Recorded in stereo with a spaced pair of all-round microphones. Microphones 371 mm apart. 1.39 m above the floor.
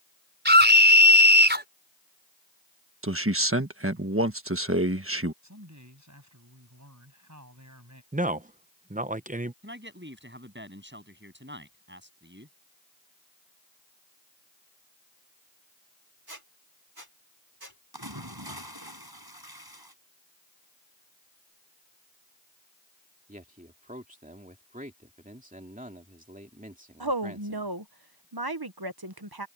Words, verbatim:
So she sent at once to say she... Some days after we've learned how they are made... No, not like any... Can I get leave to have a bed and shelter here tonight? Asked the youth. Yet he approached them with great diffidence and none of his late mincing or prancing. Oh, no. My regrets and compassion.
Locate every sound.
0.5 s a scream: 25° right (ahead or behind)
3.0 s a man speaking: 35° right (ahead or behind)
5.4 s a man speaking: 50° right (ahead or behind)
8.1 s a man speaking: 20° right (ahead or behind)
9.6 s a man speaking: 30° right (ahead or behind)
16.3 s a squeak: 80° right
17.9 s a splash: 80° right
23.3 s a man speaking: 20° right (ahead or behind)
27.0 s a woman speaking: 75° right (ahead or behind)